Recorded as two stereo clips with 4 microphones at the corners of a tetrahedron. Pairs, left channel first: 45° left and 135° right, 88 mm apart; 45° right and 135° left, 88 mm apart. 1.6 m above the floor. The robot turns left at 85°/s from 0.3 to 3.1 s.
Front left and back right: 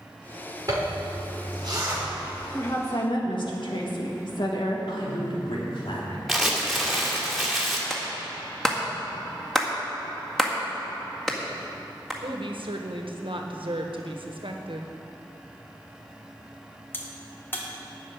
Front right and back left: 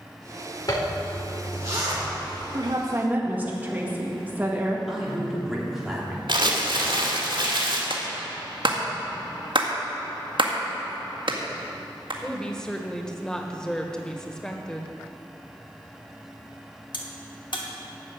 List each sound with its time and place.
0.7 s a zipper: 90° right, 4 m; by 2.0 s 160° left, 4 m
2.5 s a woman speaking: 115° left, 1.7 m; by 4.8 s 65° left, 1.7 m
4.9 s a man speaking: 50° left, 3 m
6.3 s crumpling: 135° left, 2.5 m
7.9 s a clap: 130° left, 1.8 m
12.2 s a woman speaking: 125° right, 1.3 m
16.9 s a crack: 20° right, 1.5 m